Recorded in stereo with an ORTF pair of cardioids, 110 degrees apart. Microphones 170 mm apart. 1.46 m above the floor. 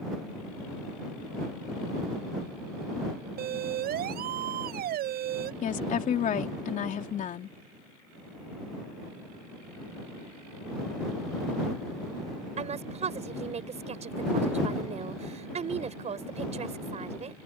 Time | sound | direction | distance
3.4 | a siren | 65° right | ?
5.6 | a woman speaking | 50° left | ?
12.6 | a woman speaking | 40° right | ?